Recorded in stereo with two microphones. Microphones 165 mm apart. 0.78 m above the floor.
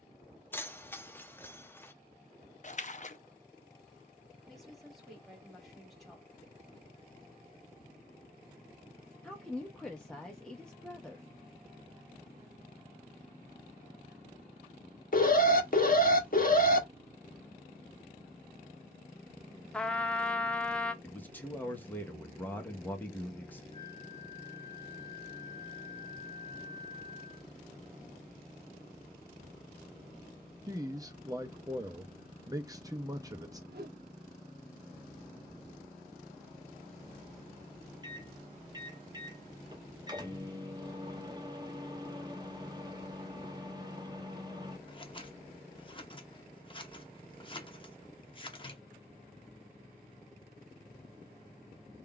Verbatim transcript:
Mix with some sweetbread and mushrooms chopped. How can you criticize Edith's brother? It was two hours later when Rod and Wobby-Goo ex- Cheese, like oil, makes too much of its.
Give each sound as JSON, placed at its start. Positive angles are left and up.
{"t": 0.5, "sound": "keys jangling", "side_deg": 15, "distance_m": 0.5}
{"t": 2.6, "sound": "a splash", "side_deg": 50, "distance_m": 0.5}
{"t": 4.5, "sound": "a woman speaking", "side_deg": 0, "distance_m": 2.0}
{"t": 9.2, "sound": "a woman speaking", "side_deg": 5, "distance_m": 0.6}
{"t": 15.1, "sound": "an alarm", "side_deg": 60, "distance_m": 0.9}
{"t": 19.7, "sound": "a trumpet", "side_deg": 5, "distance_m": 0.5}
{"t": 21.0, "sound": "a man speaking", "side_deg": 10, "distance_m": 0.9}
{"t": 23.7, "sound": "a flute", "side_deg": 45, "distance_m": 1.8}
{"t": 30.7, "sound": "a man speaking", "side_deg": -20, "distance_m": 0.5}
{"t": 33.7, "sound": "a whoosh", "side_deg": -75, "distance_m": 0.7}
{"t": 38.0, "sound": "a microwave", "side_deg": -25, "distance_m": 0.8}
{"t": 44.9, "sound": "scissors", "side_deg": 30, "distance_m": 0.7}